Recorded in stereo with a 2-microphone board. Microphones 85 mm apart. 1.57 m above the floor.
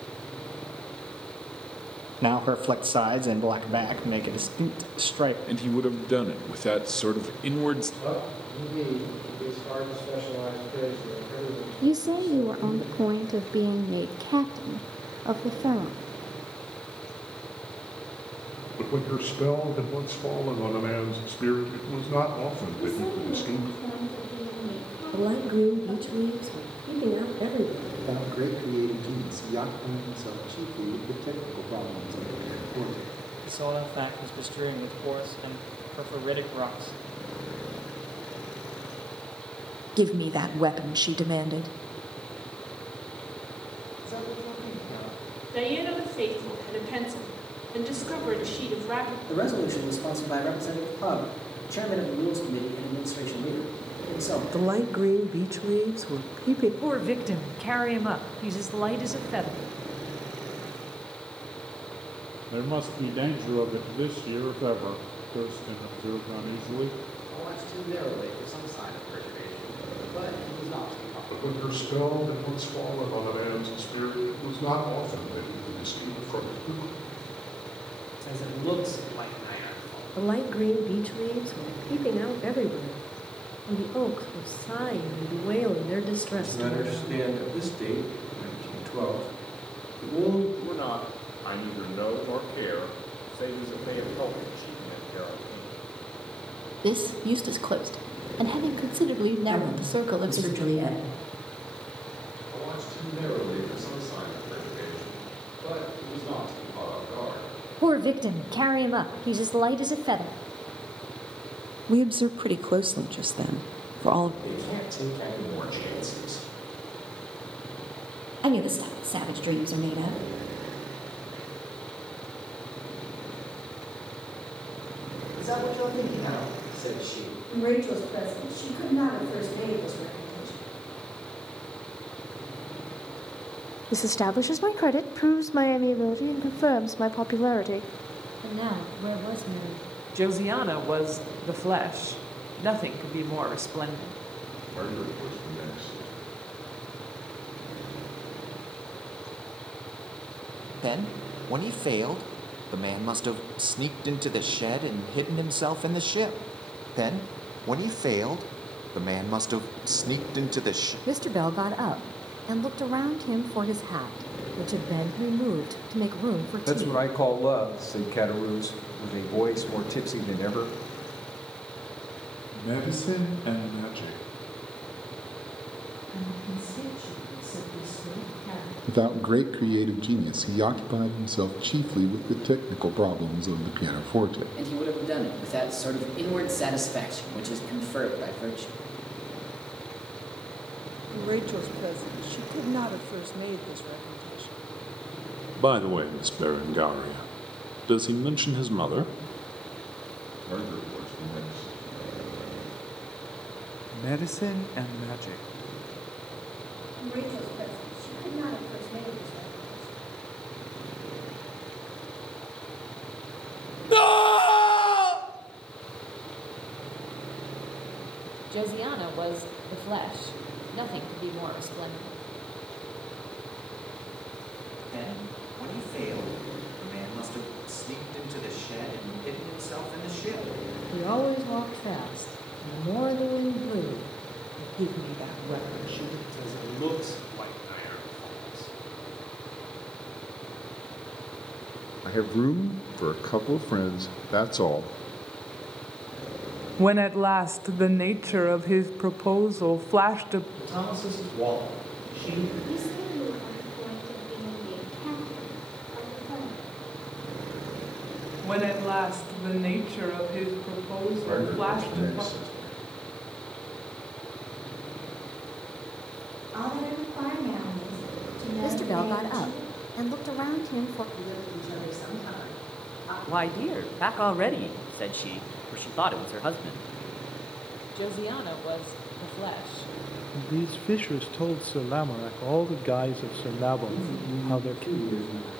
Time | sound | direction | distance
2.2 | a man speaking | 80° right | 0.9 m
5.5 | a man speaking | 5° left (ahead or behind) | 0.8 m
8.0 | a man speaking | 5° left (ahead or behind) | 5.5 m
11.8 | a woman speaking | 50° right (ahead or behind) | 0.6 m
18.8 | a man speaking | 25° left (ahead or behind) | 1.5 m
22.8 | a woman speaking | 35° left (ahead or behind) | 4 m
25.1 | a woman speaking | 80° right | 2.5 m
28.0 | a man speaking | 60° right (ahead or behind) | 3.5 m
33.5 | a man speaking | 75° right (ahead or behind) | 1.5 m
40.0 | a woman speaking | 55° right (ahead or behind) | 0.9 m
44.0 | a man speaking | 80° left | 3 m
45.5 | a woman speaking | 5° right (ahead or behind) | 5 m
49.3 | a man speaking | 35° left (ahead or behind) | 3.5 m
54.5 | a woman speaking | 35° right (ahead or behind) | 1.0 m
56.8 | a woman speaking | 5° right (ahead or behind) | 1.2 m
62.5 | a man speaking | 65° right (ahead or behind) | 0.9 m
67.3 | a man speaking | 20° left (ahead or behind) | 4 m
71.3 | a man speaking | 70° left (ahead or behind) | 5 m
78.2 | a man speaking | 50° left (ahead or behind) | 5 m
80.2 | a woman speaking | 15° left (ahead or behind) | 1.5 m
86.4 | a man speaking | 5° right (ahead or behind) | 4.5 m
90.6 | a man speaking | 50° left (ahead or behind) | 2.5 m
96.8 | a woman speaking | 75° right (ahead or behind) | 1.3 m
99.5 | a woman speaking | 40° right (ahead or behind) | 4 m
102.5 | a man speaking | 5° right (ahead or behind) | 8 m
107.8 | a woman speaking | 55° right (ahead or behind) | 0.9 m
111.9 | a woman speaking | 85° right | 0.7 m
114.4 | a man speaking | 55° left (ahead or behind) | 4.5 m
118.4 | a woman speaking | 75° right (ahead or behind) | 2 m
125.4 | a man speaking | 70° left (ahead or behind) | 10 m
127.5 | a woman speaking | 50° left (ahead or behind) | 5 m
133.9 | a woman speaking | 35° left (ahead or behind) | 0.6 m
138.4 | a woman speaking | 80° right | 1.2 m
140.2 | a woman speaking | 30° right (ahead or behind) | 1.5 m
144.7 | a man speaking | 15° right (ahead or behind) | 5.5 m
150.8 | a man speaking | 70° right (ahead or behind) | 0.8 m
157.0 | a man speaking | 50° right (ahead or behind) | 0.8 m
161.1 | a woman speaking | 50° right (ahead or behind) | 0.8 m
166.7 | a man speaking | 40° left (ahead or behind) | 1.4 m
172.5 | a man speaking | 80° left | 2.5 m
176.1 | a woman speaking | 25° left (ahead or behind) | 2.5 m
178.9 | a man speaking | 70° right (ahead or behind) | 1.0 m
184.6 | a man speaking | 5° left (ahead or behind) | 3 m
191.1 | a woman speaking | 80° right | 0.9 m
195.6 | a man speaking | 65° right (ahead or behind) | 1.0 m
200.5 | a man speaking | 30° right (ahead or behind) | 2.5 m
203.9 | a man speaking | 35° left (ahead or behind) | 0.6 m
207.0 | a woman speaking | 35° right (ahead or behind) | 4.5 m
213.9 | a scream | 80° left | 1.0 m
218.5 | a woman speaking | 75° right (ahead or behind) | 1.4 m
224.9 | a man speaking | centre (ahead or behind) | 6.5 m
230.9 | a woman speaking | 65° left (ahead or behind) | 1.5 m
234.8 | a woman speaking | 75° right (ahead or behind) | 1.0 m
236.3 | a man speaking | 50° left (ahead or behind) | 3 m
242.1 | a man speaking | 55° left (ahead or behind) | 0.7 m
246.8 | a woman speaking | 30° right (ahead or behind) | 0.6 m
250.6 | a man speaking | 20° right (ahead or behind) | 8.5 m
252.7 | a woman speaking | 5° left (ahead or behind) | 5.5 m
258.4 | a woman speaking | 5° right (ahead or behind) | 3 m
261.2 | a man speaking | 50° right (ahead or behind) | 5.5 m
266.5 | a woman speaking | 25° right (ahead or behind) | 9.5 m
268.6 | a woman speaking | 45° left (ahead or behind) | 1.0 m
271.1 | a woman speaking | 55° left (ahead or behind) | 9 m
273.3 | a man speaking | 20° left (ahead or behind) | 1.0 m
277.9 | a woman speaking | 70° left (ahead or behind) | 1.6 m
280.3 | a man speaking | 15° left (ahead or behind) | 0.6 m
283.9 | a man speaking | 80° left | 3.5 m